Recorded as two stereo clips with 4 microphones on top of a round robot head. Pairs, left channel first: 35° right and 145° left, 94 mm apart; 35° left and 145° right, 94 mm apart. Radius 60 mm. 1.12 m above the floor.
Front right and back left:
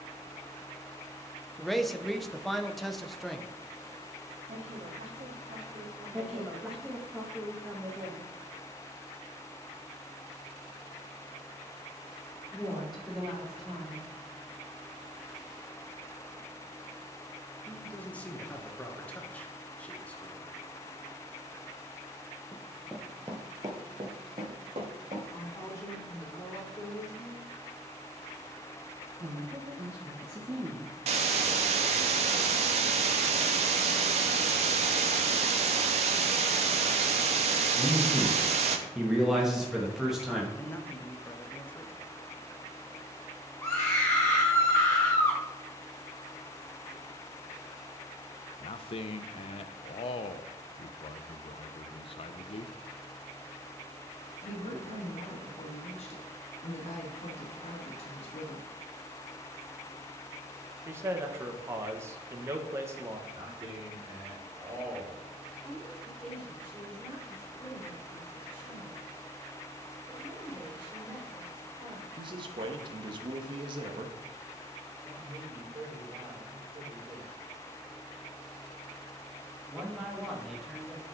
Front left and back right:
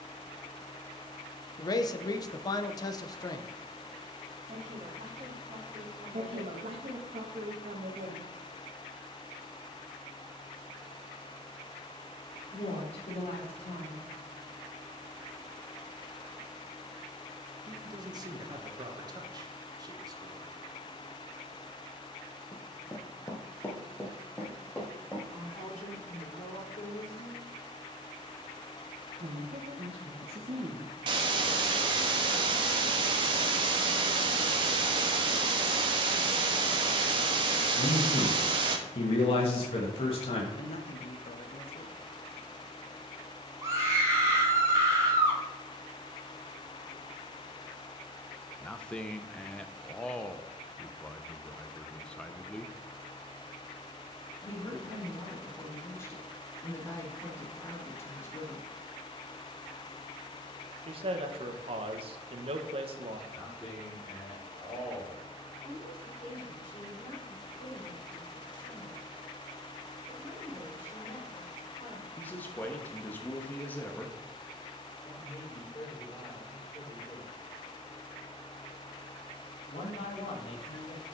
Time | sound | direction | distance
1.6 | a man speaking | 55° left | 0.8 m
4.5 | a woman speaking | 170° left | 2 m
6.1 | a woman speaking | 130° right | 1.3 m
12.5 | a woman speaking | 60° left | 3.5 m
17.7 | a man speaking | 105° right | 1.3 m
22.5 | running footsteps | 5° right | 1.2 m
25.3 | a woman speaking | 25° left | 3 m
29.2 | a woman speaking | 150° right | 1.2 m
31.1 | a hiss | 170° left | 1.0 m
37.8 | a man speaking | 60° left | 1.2 m
40.5 | a man speaking | 35° left | 1.2 m
43.6 | a scream | 100° right | 1.0 m
48.6 | a man speaking | 45° right | 0.5 m
54.4 | a woman speaking | 30° right | 2 m
60.9 | a man speaking | 150° right | 1.2 m
63.3 | a man speaking | 100° left | 3 m
65.6 | a woman speaking | 80° left | 4 m
72.2 | a man speaking | 105° left | 1.1 m
75.0 | a man speaking | 90° left | 4 m
79.7 | a man speaking | 60° left | 2.0 m